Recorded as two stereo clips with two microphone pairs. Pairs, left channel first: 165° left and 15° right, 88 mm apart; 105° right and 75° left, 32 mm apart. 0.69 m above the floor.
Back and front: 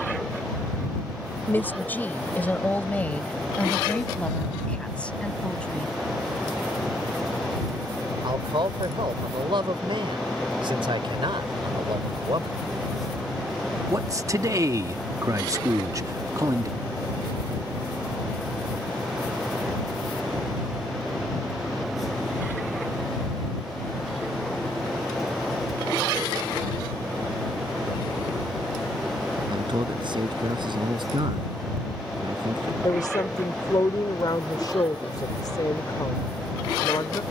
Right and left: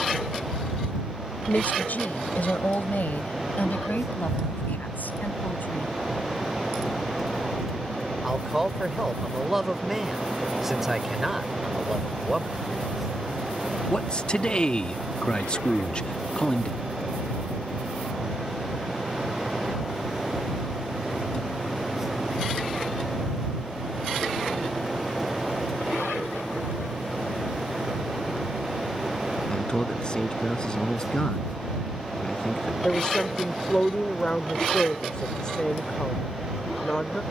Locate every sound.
1.5 s a woman speaking: 130° right; by 5.9 s 120° right
8.2 s a man speaking: 5° right
13.9 s a man speaking: 55° right
29.5 s a man speaking: 45° right
32.8 s a woman speaking: 165° right